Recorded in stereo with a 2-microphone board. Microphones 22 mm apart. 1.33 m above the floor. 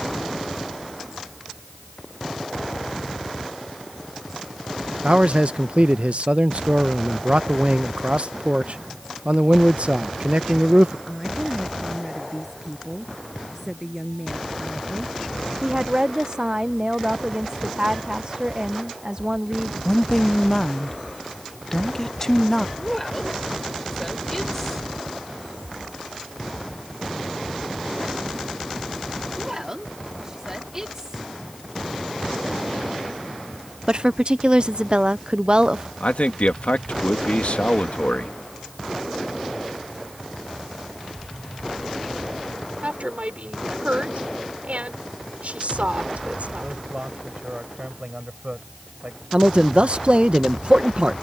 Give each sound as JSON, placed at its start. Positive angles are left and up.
{"t": 5.0, "sound": "a man speaking", "side_deg": -60}
{"t": 11.1, "sound": "a woman speaking", "side_deg": -10}
{"t": 15.6, "sound": "a woman speaking", "side_deg": -45}
{"t": 19.9, "sound": "a woman speaking", "side_deg": 20}
{"t": 22.8, "sound": "a woman speaking", "side_deg": 15}
{"t": 29.3, "sound": "a woman speaking", "side_deg": -25}
{"t": 33.9, "sound": "a woman speaking", "side_deg": -50}
{"t": 36.0, "sound": "a man speaking", "side_deg": 75}
{"t": 42.8, "sound": "a woman speaking", "side_deg": -75}
{"t": 46.6, "sound": "a man speaking", "side_deg": -55}
{"t": 49.3, "sound": "a man speaking", "side_deg": -60}